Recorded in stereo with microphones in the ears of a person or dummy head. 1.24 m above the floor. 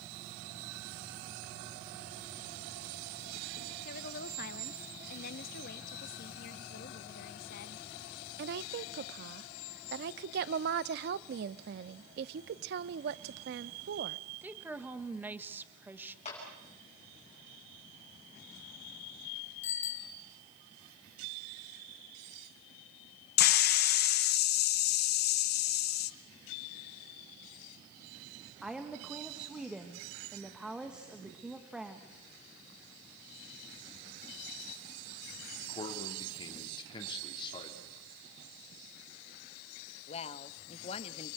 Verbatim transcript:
There was a little silence, and then Mister Waite took a seat near his little visitor and said, "And I think, Papa, that I could get Mama to help me in planning, if you could tell me what to plan for." Take her home nice, fresh. I am the Queen of Sweden, in the palace of the King of France. The courtroom became intensely silent. Well, if one isn't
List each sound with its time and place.
3.9 s a woman speaking: 55° left (ahead or behind), 0.9 m
8.4 s a woman speaking: 65° right (ahead or behind), 0.7 m
14.4 s a woman speaking: 10° right (ahead or behind), 1.5 m
16.2 s a clap: 40° left (ahead or behind), 7 m
19.6 s a bicycle bell: 75° left (ahead or behind), 3 m
23.4 s a hiss: 60° left (ahead or behind), 0.9 m
28.6 s a woman speaking: 5° right (ahead or behind), 1.5 m
35.6 s a man speaking: 30° left (ahead or behind), 2.5 m
40.1 s a woman speaking: 40° left (ahead or behind), 1.1 m